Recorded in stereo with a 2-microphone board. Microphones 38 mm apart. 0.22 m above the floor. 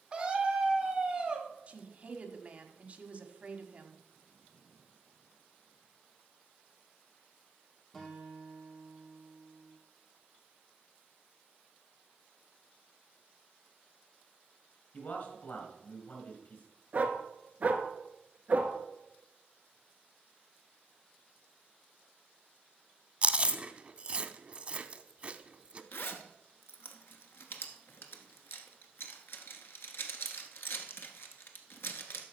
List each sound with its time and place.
0.1 s a scream: 25° right (ahead or behind), 1.6 m
1.7 s a woman speaking: 35° right (ahead or behind), 1.1 m
7.9 s a guitar: 10° left (ahead or behind), 2.5 m
14.9 s a man speaking: 50° left (ahead or behind), 3 m
16.9 s a dog barking: 40° right (ahead or behind), 1.1 m
23.2 s chewing: 30° right (ahead or behind), 0.5 m
25.9 s a zipper: 75° left (ahead or behind), 1.1 m